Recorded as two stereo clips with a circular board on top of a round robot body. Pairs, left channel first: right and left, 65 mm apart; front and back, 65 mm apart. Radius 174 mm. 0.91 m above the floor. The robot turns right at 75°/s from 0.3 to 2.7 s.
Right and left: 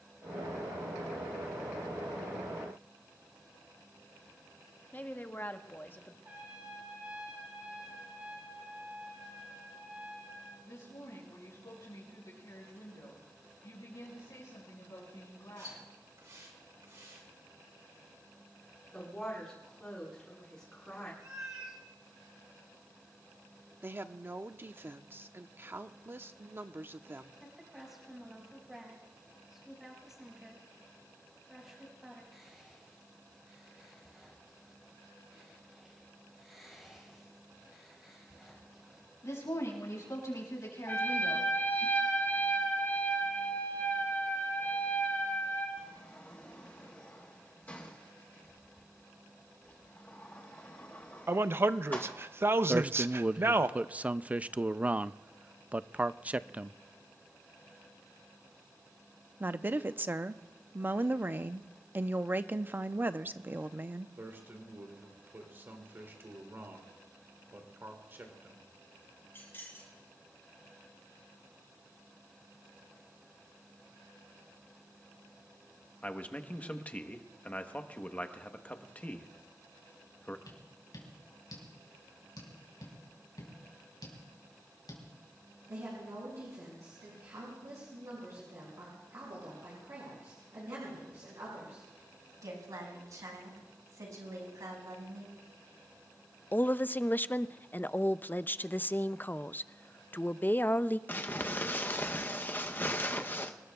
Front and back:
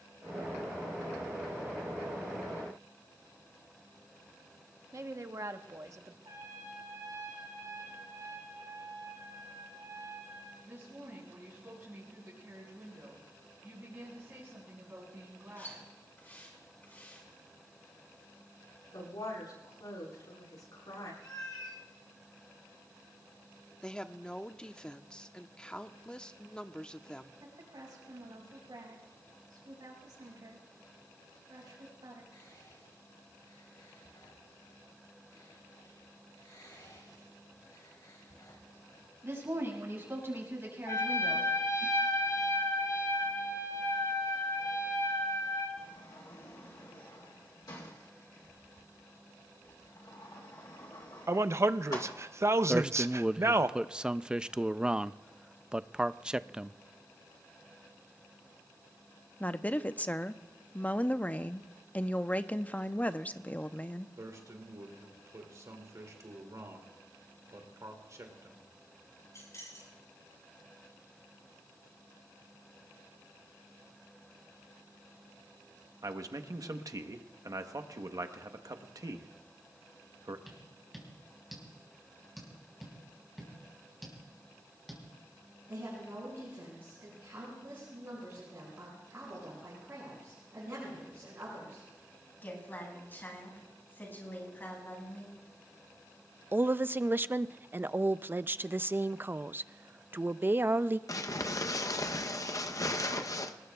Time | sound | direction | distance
4.9 | a woman speaking | 150° right | 1.2 m
6.2 | a trumpet | 155° left | 6.5 m
10.6 | a woman speaking | 120° right | 5 m
15.6 | a splash | 60° left | 3 m
18.9 | a woman speaking | 10° right | 9 m
21.2 | a cat meowing | 40° left | 1.1 m
23.8 | a woman speaking | 70° left | 1.0 m
27.4 | a woman speaking | 175° left | 5.5 m
32.3 | whispering | 5° left | 4 m
39.2 | a woman speaking | 130° right | 6.5 m
40.9 | a trumpet | 30° right | 10 m
45.8 | a sliding door | 25° right | 2 m
51.3 | a man speaking | 140° left | 0.7 m
52.7 | a man speaking | 125° left | 0.6 m
59.4 | a woman speaking | 50° left | 0.8 m
64.2 | a man speaking | 145° left | 3 m
69.3 | keys jangling | 35° right | 7 m
76.0 | a man speaking | 155° right | 1.1 m
80.5 | tapping | 90° right | 4.5 m
85.7 | a woman speaking | 130° left | 6 m
92.4 | a woman speaking | 60° left | 5.5 m
96.5 | a woman speaking | 135° right | 0.6 m
101.1 | crumpling | 30° right | 0.8 m